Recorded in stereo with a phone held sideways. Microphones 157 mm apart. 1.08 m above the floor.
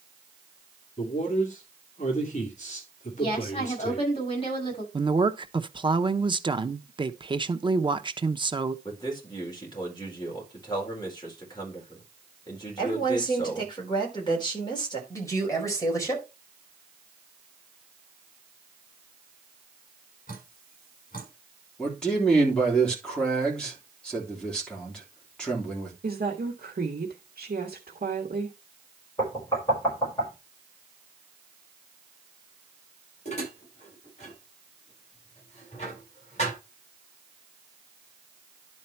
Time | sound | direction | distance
1.0 | a man speaking | 50° left (ahead or behind) | 2.5 m
3.2 | a woman speaking | 35° left (ahead or behind) | 6 m
4.9 | a woman speaking | 30° right (ahead or behind) | 0.8 m
8.8 | a man speaking | 30° left (ahead or behind) | 4.5 m
12.8 | a woman speaking | 30° left (ahead or behind) | 4 m
15.1 | a man speaking | 20° left (ahead or behind) | 4.5 m
20.3 | dripping | 60° left (ahead or behind) | 5 m
21.8 | a man speaking | 5° left (ahead or behind) | 3.5 m
26.0 | a woman speaking | 75° right (ahead or behind) | 1.4 m
29.2 | knocking | 30° left (ahead or behind) | 5 m
33.2 | dishes clattering | 50° left (ahead or behind) | 5 m